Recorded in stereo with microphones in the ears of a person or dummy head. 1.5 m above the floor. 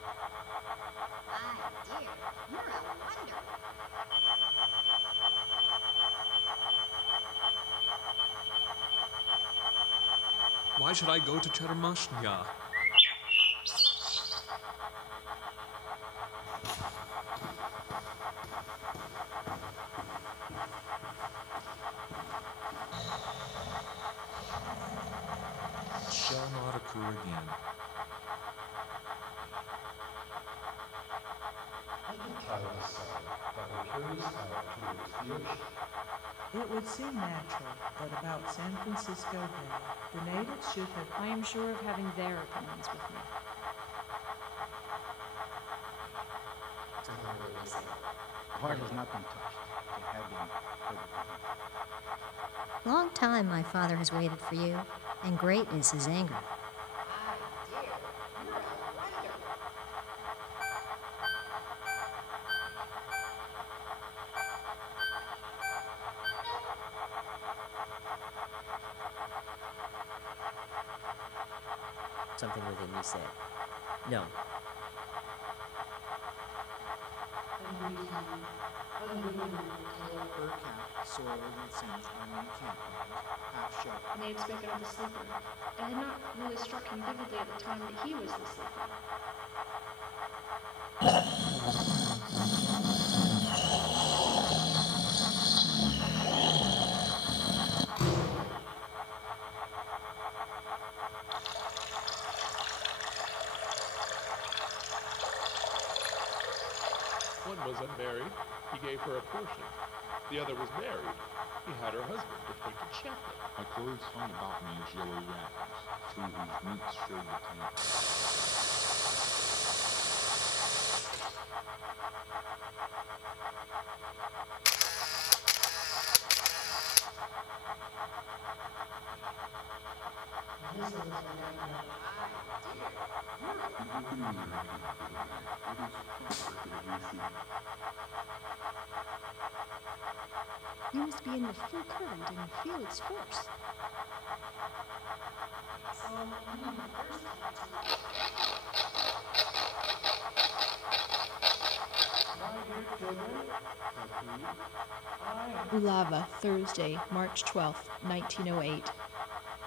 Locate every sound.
1.3 s a woman speaking: 80° right, 3 m
4.1 s a fire alarm: 20° left (ahead or behind), 6.5 m
10.8 s a man speaking: 80° left, 1.1 m
12.7 s a bird: 5° right (ahead or behind), 1.2 m
16.5 s footsteps: 20° left (ahead or behind), 2 m; by 22.8 s 25° left (ahead or behind), 8 m
22.9 s snoring: 30° left (ahead or behind), 5 m
26.0 s a man speaking: 85° left, 1.4 m
32.1 s a man speaking: 10° right (ahead or behind), 7.5 m
36.5 s a woman speaking: 15° left (ahead or behind), 1.8 m
41.2 s a woman speaking: 30° left (ahead or behind), 1.2 m
47.0 s a man speaking: 85° right, 5 m
48.5 s a man speaking: 5° left (ahead or behind), 0.8 m
52.9 s a woman speaking: 65° left (ahead or behind), 0.7 m
57.0 s a woman speaking: 40° left (ahead or behind), 7 m
60.6 s a ringtone: centre (ahead or behind), 1.7 m
66.4 s a violin: 10° left (ahead or behind), 3 m
72.4 s a man speaking: 65° left (ahead or behind), 0.9 m
77.6 s a woman speaking: 5° left (ahead or behind), 6 m
80.4 s a man speaking: 75° left (ahead or behind), 1.9 m
84.1 s a woman speaking: centre (ahead or behind), 3.5 m
91.0 s snoring: 20° left (ahead or behind), 1.0 m
98.0 s a door slam: 25° left (ahead or behind), 10 m
101.3 s a running tap: 35° left (ahead or behind), 7 m
107.5 s a woman speaking: centre (ahead or behind), 1.5 m
113.6 s a man speaking: centre (ahead or behind), 1.1 m
117.8 s a hiss: 25° right (ahead or behind), 3 m
121.1 s tearing paper: 20° right (ahead or behind), 6 m
124.7 s a camera shutter: 65° left (ahead or behind), 0.8 m
130.6 s a man speaking: 55° left (ahead or behind), 7 m
132.0 s a woman speaking: 85° right, 4 m
133.8 s a man speaking: 75° right (ahead or behind), 3.5 m
136.3 s a snare drum: 80° left, 1.9 m
140.9 s a woman speaking: 25° left (ahead or behind), 0.8 m
145.9 s a woman speaking: 30° left (ahead or behind), 6.5 m
147.8 s an alarm clock: 5° left (ahead or behind), 1.7 m
152.3 s a man speaking: 10° left (ahead or behind), 3.5 m
155.7 s a woman speaking: 40° left (ahead or behind), 0.7 m